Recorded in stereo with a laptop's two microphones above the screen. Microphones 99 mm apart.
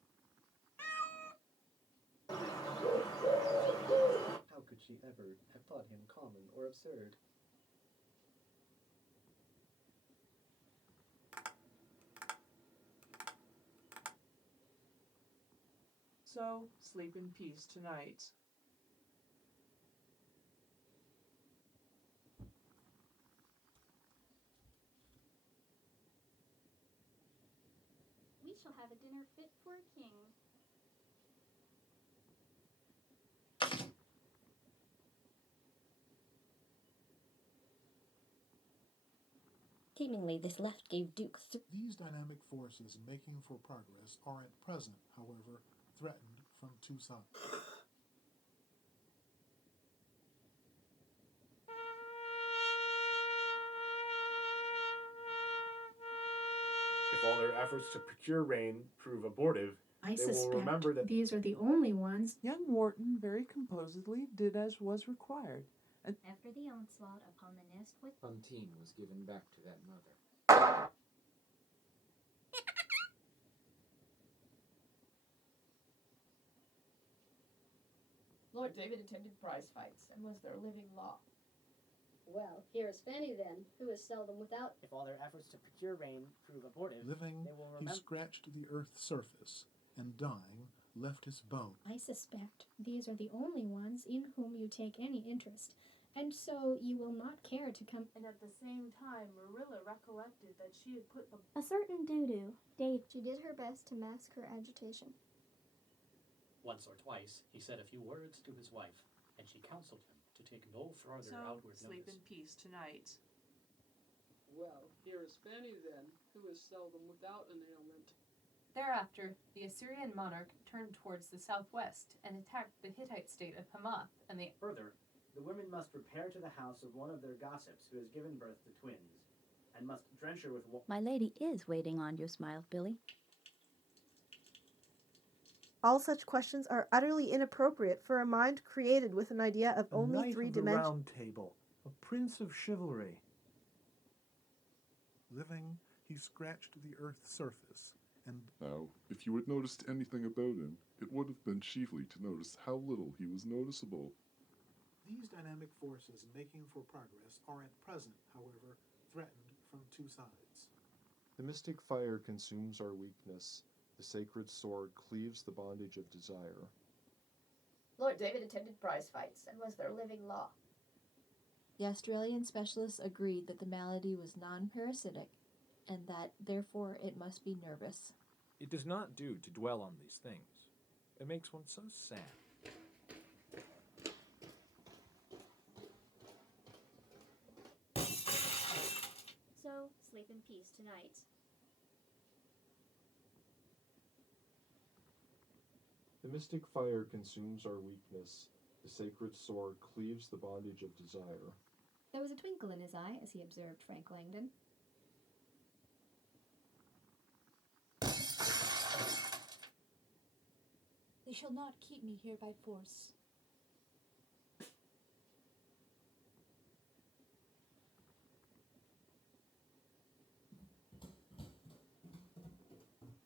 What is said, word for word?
How could she ever have thought him common or absurd? So, sleep in peace tonight. We shall have a dinner fit for a king. Seemingly, this left gave Duke th- These dynamic forces making for progress are at present, however, threatened from two sides. If all their efforts to procure rain prove abortive, I they will remember that these are the only ones. Young Wharton very composedly did as was required. And after the onslaught upon the nest with Fantine was given back to that mother. Lord David attended prize fights and was their living law. Well, here is Fanny then, who is seldom without. If all their efforts to procure rain prove abortive, living, they will remember. He scratched the earth's surface, and dying, left his bone. I suspect these are the only ones in whom you take any interest, and so you will not care to come. And at the same time, Marilla recollected that she had put the... A certain doo-doo, Dave. She did her best to mask her agitation. Once or twice, he said a few words to his wife, and she counseled him to take no further so, outward notice. Sleep in peace tonight. Well, here is Fanny then, who is seldom without an ailment. Thereafter, the Assyrian monarch turned towards the southwest and attacked the Hittite state of Hamath, and the... Further, the women must repair to the house of one of their gossips who has given birth to twins, and must drench her with... Wa- My lady is waiting on you, smiled Billy. All such questions are utterly inappropriate for a mind created with an idea of a only three dimensions. Round Table, a prince of chivalry. Living, he scratched the earth's surface, and... Now, if you had noticed anything about him, it would have been chiefly to notice how little he was noticeable. These dynamic forces making for progress are at present, however, threatened from two sides. The mystic fire consumes our weakness. The sacred sword cleaves the bondage of desire. Lord David attended prize fights and was their living law. The Australian specialists agreed that the malady was non-parasitic and that, therefore, it must be nervous. It does not do to dwell on these things. It makes one so sad. So, sleep in peace tonight. The mystic fire consumes our weakness. The sacred sword cleaves the bondage of desire. There was a twinkle in his eye as he observed Frank Langdon. They shall not keep me here by force.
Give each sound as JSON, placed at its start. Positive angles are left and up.
{"t": 0.8, "sound": "a cat meowing", "side_deg": 20, "distance_m": 1.1}
{"t": 2.3, "sound": "a bird", "side_deg": 40, "distance_m": 2.5}
{"t": 4.5, "sound": "a man speaking", "side_deg": -50, "distance_m": 2.0}
{"t": 11.3, "sound": "tapping", "side_deg": -15, "distance_m": 0.8}
{"t": 16.3, "sound": "a woman speaking", "side_deg": -40, "distance_m": 2.0}
{"t": 22.4, "sound": "tearing paper", "side_deg": -50, "distance_m": 2.5}
{"t": 28.4, "sound": "a woman speaking", "side_deg": -25, "distance_m": 3.0}
{"t": 33.6, "sound": "chewing", "side_deg": 55, "distance_m": 1.6}
{"t": 40.0, "sound": "a woman speaking", "side_deg": 60, "distance_m": 0.9}
{"t": 41.7, "sound": "a man speaking", "side_deg": 55, "distance_m": 0.9}
{"t": 47.3, "sound": "a cough", "side_deg": 60, "distance_m": 2.0}
{"t": 51.7, "sound": "a trumpet", "side_deg": 80, "distance_m": 0.9}
{"t": 57.1, "sound": "a man speaking", "side_deg": 20, "distance_m": 1.2}
{"t": 60.0, "sound": "a woman speaking", "side_deg": -20, "distance_m": 3.0}
{"t": 62.4, "sound": "a woman speaking", "side_deg": 30, "distance_m": 0.5}
{"t": 66.2, "sound": "a woman speaking", "side_deg": 10, "distance_m": 1.7}
{"t": 68.2, "sound": "a man speaking", "side_deg": -35, "distance_m": 0.9}
{"t": 70.5, "sound": "a clap", "side_deg": -30, "distance_m": 1.5}
{"t": 72.5, "sound": "laughter", "side_deg": -20, "distance_m": 0.6}
{"t": 78.5, "sound": "a woman speaking", "side_deg": 70, "distance_m": 1.9}
{"t": 82.3, "sound": "a woman speaking", "side_deg": 60, "distance_m": 2.5}
{"t": 84.8, "sound": "a man speaking", "side_deg": 40, "distance_m": 0.9}
{"t": 87.0, "sound": "a man speaking", "side_deg": 55, "distance_m": 0.9}
{"t": 91.8, "sound": "a woman speaking", "side_deg": 60, "distance_m": 1.0}
{"t": 98.2, "sound": "a woman speaking", "side_deg": 35, "distance_m": 2.5}
{"t": 101.5, "sound": "a woman speaking", "side_deg": 15, "distance_m": 0.6}
{"t": 103.1, "sound": "a woman speaking", "side_deg": -35, "distance_m": 1.1}
{"t": 106.6, "sound": "a man speaking", "side_deg": -50, "distance_m": 2.5}
{"t": 111.2, "sound": "a woman speaking", "side_deg": -10, "distance_m": 2.0}
{"t": 114.5, "sound": "a woman speaking", "side_deg": -55, "distance_m": 2.5}
{"t": 118.8, "sound": "a woman speaking", "side_deg": -35, "distance_m": 3.0}
{"t": 124.6, "sound": "a man speaking", "side_deg": 35, "distance_m": 2.5}
{"t": 130.9, "sound": "a woman speaking", "side_deg": 5, "distance_m": 0.5}
{"t": 133.1, "sound": "frying", "side_deg": 70, "distance_m": 1.4}
{"t": 135.8, "sound": "a woman speaking", "side_deg": -30, "distance_m": 0.5}
{"t": 139.9, "sound": "a man speaking", "side_deg": 25, "distance_m": 0.7}
{"t": 145.3, "sound": "a man speaking", "side_deg": 25, "distance_m": 0.5}
{"t": 148.6, "sound": "a man speaking", "side_deg": 0, "distance_m": 1.0}
{"t": 155.0, "sound": "a man speaking", "side_deg": -20, "distance_m": 3.0}
{"t": 161.4, "sound": "a man speaking", "side_deg": -40, "distance_m": 0.6}
{"t": 168.0, "sound": "a woman speaking", "side_deg": 30, "distance_m": 2.0}
{"t": 171.8, "sound": "a woman speaking", "side_deg": 45, "distance_m": 0.6}
{"t": 178.6, "sound": "a man speaking", "side_deg": 20, "distance_m": 0.5}
{"t": 182.2, "sound": "footsteps", "side_deg": 5, "distance_m": 1.2}
{"t": 187.9, "sound": "breaking glass", "side_deg": 75, "distance_m": 1.8}
{"t": 189.6, "sound": "a woman speaking", "side_deg": -55, "distance_m": 2.5}
{"t": 196.2, "sound": "a man speaking", "side_deg": -50, "distance_m": 1.5}
{"t": 202.1, "sound": "a woman speaking", "side_deg": -70, "distance_m": 1.4}
{"t": 208.0, "sound": "breaking glass", "side_deg": -40, "distance_m": 1.0}
{"t": 211.3, "sound": "a woman speaking", "side_deg": -60, "distance_m": 1.4}
{"t": 214.6, "sound": "a snare drum", "side_deg": 20, "distance_m": 2.0}
{"t": 220.5, "sound": "running footsteps", "side_deg": 40, "distance_m": 1.6}